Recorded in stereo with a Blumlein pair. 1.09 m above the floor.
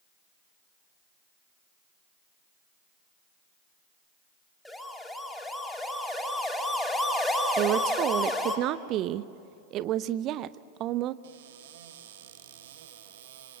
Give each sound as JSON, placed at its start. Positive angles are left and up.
{"t": 4.7, "sound": "a siren", "azimuth_deg": 5, "distance_m": 3.0}
{"t": 7.6, "sound": "a woman speaking", "azimuth_deg": -35, "distance_m": 0.9}
{"t": 11.2, "sound": "a cupboard door", "azimuth_deg": -55, "distance_m": 1.9}